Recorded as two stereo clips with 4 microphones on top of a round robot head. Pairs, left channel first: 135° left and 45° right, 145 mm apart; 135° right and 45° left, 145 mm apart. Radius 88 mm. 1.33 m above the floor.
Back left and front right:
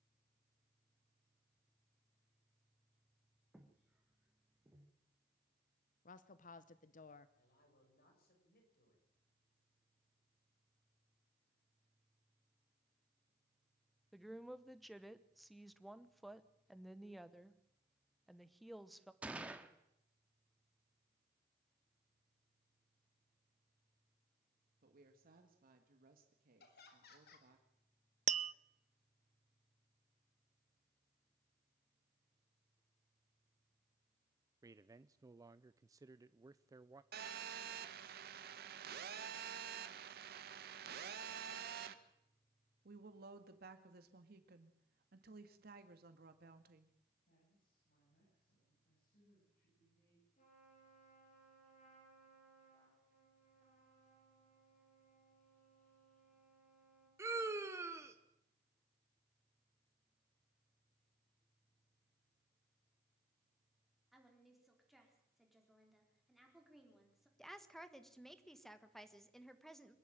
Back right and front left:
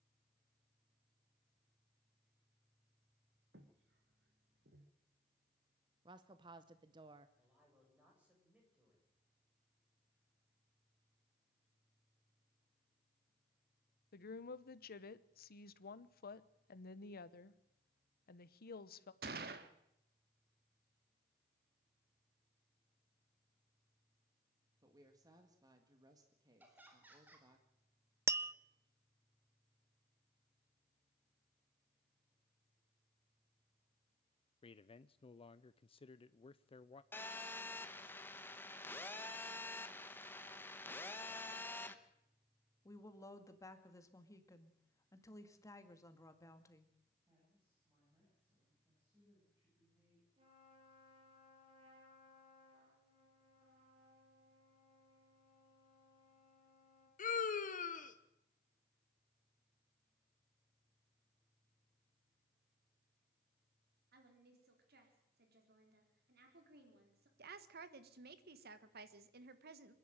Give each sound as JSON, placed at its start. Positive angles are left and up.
{"t": 3.5, "sound": "footsteps", "azimuth_deg": 45, "distance_m": 3.0}
{"t": 6.0, "sound": "a woman speaking", "azimuth_deg": 105, "distance_m": 0.8}
{"t": 7.4, "sound": "a man speaking", "azimuth_deg": 125, "distance_m": 7.5}
{"t": 14.1, "sound": "a woman speaking", "azimuth_deg": -135, "distance_m": 1.0}
{"t": 19.2, "sound": "a gunshot", "azimuth_deg": 35, "distance_m": 1.2}
{"t": 24.8, "sound": "a woman speaking", "azimuth_deg": -20, "distance_m": 1.9}
{"t": 26.6, "sound": "laughter", "azimuth_deg": 125, "distance_m": 1.9}
{"t": 28.3, "sound": "tapping", "azimuth_deg": -25, "distance_m": 0.5}
{"t": 34.6, "sound": "a man speaking", "azimuth_deg": -100, "distance_m": 0.6}
{"t": 37.1, "sound": "a phone buzzing", "azimuth_deg": -60, "distance_m": 1.3}
{"t": 42.9, "sound": "a woman speaking", "azimuth_deg": -65, "distance_m": 1.9}
{"t": 47.3, "sound": "a woman speaking", "azimuth_deg": 120, "distance_m": 9.5}
{"t": 50.4, "sound": "a trumpet", "azimuth_deg": 100, "distance_m": 7.0}
{"t": 57.2, "sound": "a scream", "azimuth_deg": -115, "distance_m": 1.2}
{"t": 64.1, "sound": "a woman speaking", "azimuth_deg": 45, "distance_m": 4.0}
{"t": 67.4, "sound": "a woman speaking", "azimuth_deg": 50, "distance_m": 1.5}